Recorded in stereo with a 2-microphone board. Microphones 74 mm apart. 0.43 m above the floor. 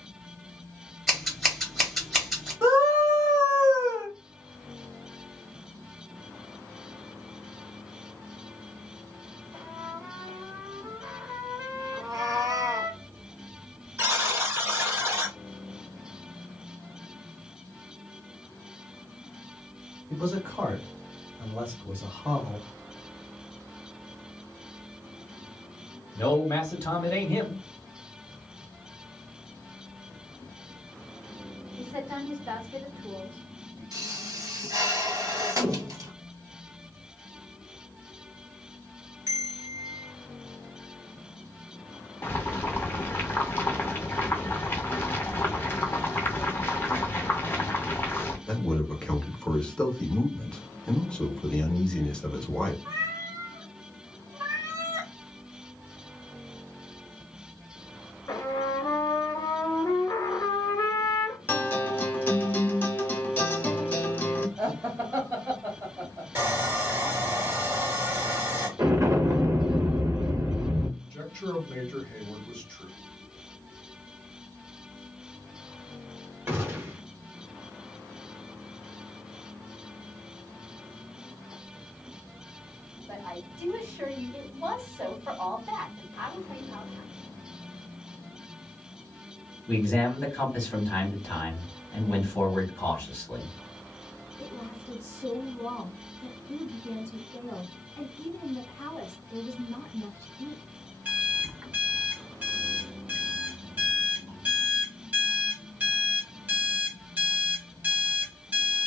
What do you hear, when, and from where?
1.1 s scissors: centre (ahead or behind), 1.5 m
2.6 s a scream: 30° right (ahead or behind), 1.6 m
9.5 s a trumpet: 40° right (ahead or behind), 1.8 m
11.9 s a cat meowing: 50° right (ahead or behind), 0.7 m
14.0 s a buzzer: 35° right (ahead or behind), 1.7 m
20.1 s a man speaking: 30° right (ahead or behind), 1.6 m
26.1 s a man speaking: 25° left (ahead or behind), 0.8 m
31.8 s a woman speaking: 25° right (ahead or behind), 1.5 m
33.9 s a pop: 55° right (ahead or behind), 1.3 m
39.3 s a bell: 45° right (ahead or behind), 1.3 m
42.2 s boiling: 30° left (ahead or behind), 0.6 m
48.5 s a man speaking: 10° left (ahead or behind), 0.8 m
52.9 s a cat meowing: 45° right (ahead or behind), 0.8 m
58.3 s a trumpet: 45° left (ahead or behind), 0.6 m
61.5 s a guitar: 25° left (ahead or behind), 0.7 m
64.6 s laughter: 30° right (ahead or behind), 1.4 m
66.3 s sawing: 35° right (ahead or behind), 1.5 m
68.8 s an explosion: 45° right (ahead or behind), 0.7 m
71.0 s a man speaking: 5° left (ahead or behind), 1.8 m
76.5 s a gunshot: 35° right (ahead or behind), 0.8 m
83.1 s a woman speaking: 35° right (ahead or behind), 1.8 m
89.7 s a man speaking: 15° left (ahead or behind), 1.2 m
94.4 s a woman speaking: 30° left (ahead or behind), 1.1 m
101.0 s an alarm clock: 25° right (ahead or behind), 1.0 m